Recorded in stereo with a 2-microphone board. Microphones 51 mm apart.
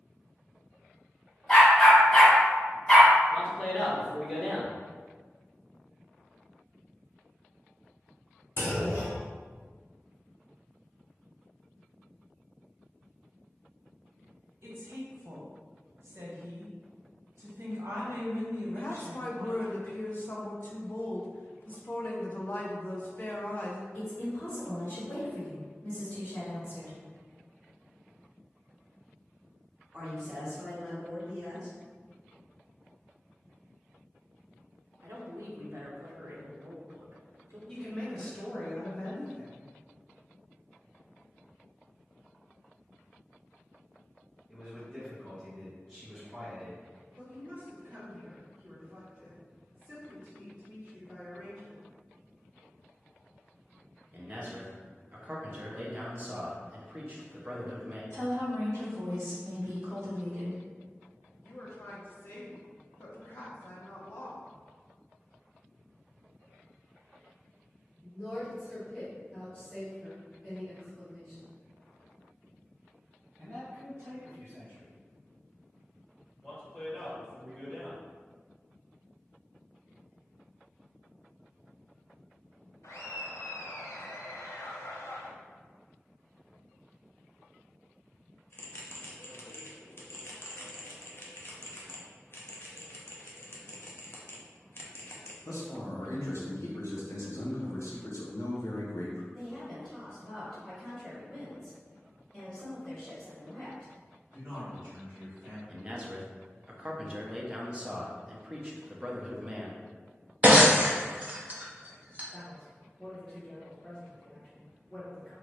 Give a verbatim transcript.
Let's play it out before we go down. It's hateful, said he, to think I may win the Perhaps my word appears somewhat too bold, disporting with the light of those fair eyes. It's impossible I should wait for you, Missus Touchette answered. Are you satisfied, my lord? He asked. I don't believe we better put her in the notebook. You can make a story out of anything. It was with difficulty that she was quieted. Well, you must have come here, he reflected, simply to be Dimitri by arrangement. And Nazareth, a carpenter, laid down the saw and preached the brotherhood command. Tell how range of voice may be cultivated. You are trying to save me, but perhaps I am not law. Nor did Sir Pitt vouchsafe her any explanation. And that could take a few centuries. Let's play it out before we go down. Thus far, our interest in deep resistance has uncovered secrets of no very great. They have been tossed about by contrary winds, and some of their ships have been wrecked. Do not return to your family. In Nazareth, a carpenter laid down the saw and preached the brotherhood of man. That was one of the two generals present, actually. One of the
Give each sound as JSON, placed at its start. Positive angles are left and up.
{"t": 1.5, "sound": "a dog barking", "side_deg": 15, "distance_m": 1.6}
{"t": 3.3, "sound": "a man speaking", "side_deg": 10, "distance_m": 0.7}
{"t": 8.6, "sound": "a clunk", "side_deg": 70, "distance_m": 1.3}
{"t": 14.6, "sound": "a woman speaking", "side_deg": -65, "distance_m": 0.9}
{"t": 18.7, "sound": "a woman speaking", "side_deg": 40, "distance_m": 0.5}
{"t": 23.9, "sound": "a woman speaking", "side_deg": 40, "distance_m": 1.2}
{"t": 29.9, "sound": "a woman speaking", "side_deg": -15, "distance_m": 1.2}
{"t": 35.0, "sound": "a woman speaking", "side_deg": -60, "distance_m": 0.8}
{"t": 37.7, "sound": "a woman speaking", "side_deg": 20, "distance_m": 0.8}
{"t": 44.5, "sound": "a man speaking", "side_deg": 0, "distance_m": 1.2}
{"t": 47.2, "sound": "a woman speaking", "side_deg": -30, "distance_m": 1.3}
{"t": 54.1, "sound": "a man speaking", "side_deg": -30, "distance_m": 0.7}
{"t": 58.1, "sound": "a woman speaking", "side_deg": -55, "distance_m": 1.1}
{"t": 61.4, "sound": "a woman speaking", "side_deg": 45, "distance_m": 0.6}
{"t": 68.0, "sound": "a woman speaking", "side_deg": 25, "distance_m": 1.2}
{"t": 73.4, "sound": "a man speaking", "side_deg": -60, "distance_m": 1.3}
{"t": 76.4, "sound": "a man speaking", "side_deg": 10, "distance_m": 1.8}
{"t": 82.8, "sound": "laughter", "side_deg": 85, "distance_m": 0.8}
{"t": 88.5, "sound": "a bell", "side_deg": 50, "distance_m": 0.5}
{"t": 95.5, "sound": "a man speaking", "side_deg": 85, "distance_m": 0.7}
{"t": 99.3, "sound": "a woman speaking", "side_deg": 5, "distance_m": 1.9}
{"t": 104.3, "sound": "a man speaking", "side_deg": -35, "distance_m": 1.6}
{"t": 105.7, "sound": "a man speaking", "side_deg": -25, "distance_m": 0.5}
{"t": 110.4, "sound": "breaking glass", "side_deg": -30, "distance_m": 0.6}
{"t": 112.3, "sound": "a man speaking", "side_deg": 25, "distance_m": 1.2}